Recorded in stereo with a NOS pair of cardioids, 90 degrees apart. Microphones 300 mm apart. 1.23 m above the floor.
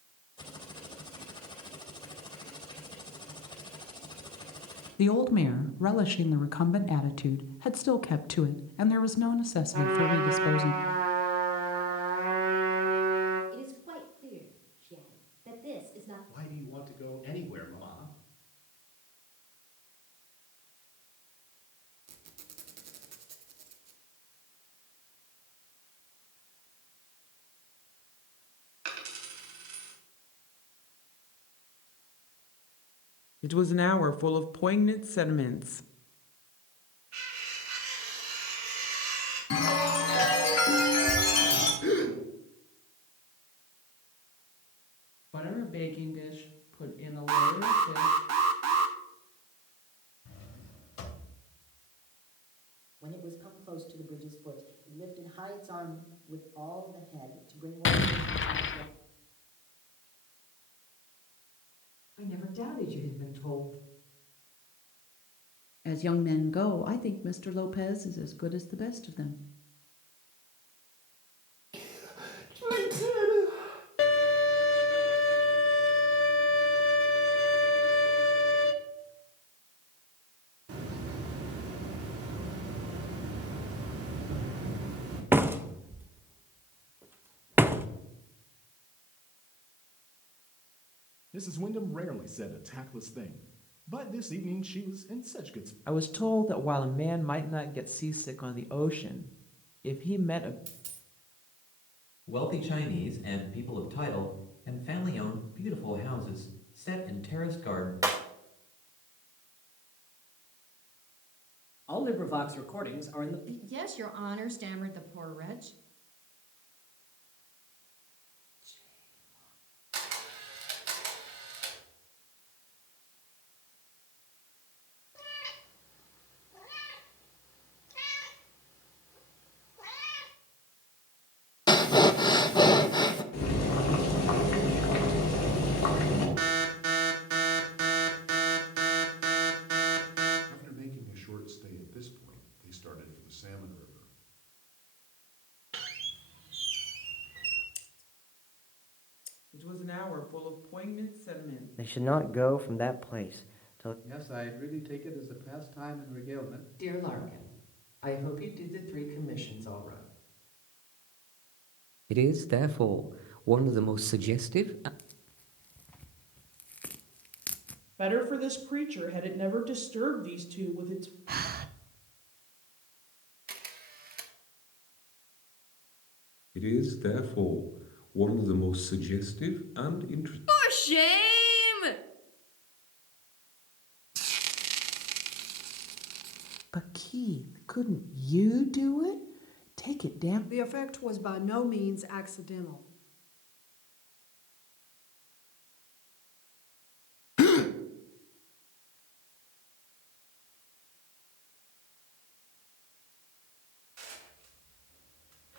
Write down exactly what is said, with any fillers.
The old mare, relishing the recumbent attitude, had still kept to it, and there was no necessity for redisposing. It is quite clear, she added, that this is not... Why do you want to go anywhere, Mamma? It was an hour full of poignant sentiments. Butter a baking dish, put in a layer of fish. When it was come close to the bridge's foot, it lifted high its arm with all the head to bring water to the top. I never doubted you had been told. As young men go, I think Mister Lopez is as good as the best of them. Missus Wyndham rarely said a tactless thing, but this evening she was in such good spirits. I was told that while a man might not get seasick on the ocean, if he met a wealthy Chinese and people of title and family-owned beautiful houses set in terraced gardens. All LibriVox recordings are in the... Yes, Your Honor, stammered the poor wretch. It was an hour full of poignant sentiment. They should not go from that place till... Yes, I really take it as a pastime and regalement. Dear Larkin, I hope you did the three commissions all right. It is, therefore, one of the most suggestive... Uh... Better for this creature had it never disturbed these two with its... It is, therefore, one of the most suggestive and interesting... For shame! But Keith, couldn't you do it? Take it down. The effect was by no means accidental.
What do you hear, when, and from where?
0.4 s typing on a keyboard: 15° left, 4.5 m
5.0 s a woman speaking: 60° left, 0.8 m
9.7 s a trumpet: 60° right, 4.5 m
13.5 s a woman speaking: 25° right, 4 m
16.3 s a man speaking: 50° left, 4.5 m
22.1 s a squeak: 60° right, 1.6 m
28.9 s a dropped coin: 65° right, 3 m
33.4 s a woman speaking: 50° left, 0.5 m
37.1 s cutlery clinking: 65° right, 4 m
39.5 s a chime: 55° left, 2.5 m
41.8 s a gasp: 45° left, 6 m
45.3 s a woman speaking: 40° left, 1.5 m
47.3 s an alarm: 60° right, 1.2 m
50.2 s a drawer: 60° left, 3.5 m
53.0 s a man speaking: 15° right, 3 m
57.9 s an explosion: 45° left, 0.6 m
62.2 s a woman speaking: 60° left, 4 m
65.8 s a woman speaking: 35° left, 0.7 m
71.7 s a sneeze: 15° right, 1.1 m
74.0 s a violin: 45° left, 0.9 m
80.7 s a hiss: 50° right, 3 m
85.3 s a door slam: 5° right, 0.7 m
91.3 s a man speaking: 5° right, 1.2 m
95.9 s a woman speaking: 5° left, 0.9 m
100.7 s a dropped coin: 60° right, 2.0 m
102.3 s a man speaking: 40° left, 4.5 m
108.0 s breaking glass: 10° right, 3 m
111.9 s a man speaking: 10° left, 2 m
113.5 s a woman speaking: 40° right, 1.5 m
118.6 s whispering: 10° right, 4.5 m
119.9 s a camera shutter: 65° right, 3 m
125.2 s a cat meowing: 10° left, 1.8 m
131.7 s breathing: 15° left, 0.8 m
133.3 s boiling: 60° left, 2.5 m
136.4 s an alarm: 65° right, 2.5 m
140.5 s a man speaking: 70° right, 2.5 m
145.7 s a squeak: 45° right, 1.4 m
147.8 s scissors: 45° left, 1.2 m
149.5 s a woman speaking: 45° left, 2 m
151.8 s a man speaking: 5° left, 0.5 m
154.0 s a man speaking: 5° right, 3 m
156.8 s a woman speaking: 35° left, 3.5 m
162.1 s a man speaking: 70° right, 0.6 m
165.0 s tearing paper: 5° left, 0.5 m
168.0 s a woman speaking: 20° right, 2 m
171.3 s breathing: 30° right, 0.6 m
173.5 s a camera shutter: 30° right, 1.5 m
176.6 s a man speaking: 45° left, 1.5 m
180.5 s a shout: 55° left, 0.5 m
184.2 s frying: 60° right, 0.7 m
186.7 s a woman speaking: 15° left, 0.8 m
190.5 s a woman speaking: 65° left, 0.9 m
197.4 s a gasp: 65° left, 0.5 m
204.0 s dishes clattering: 65° right, 4 m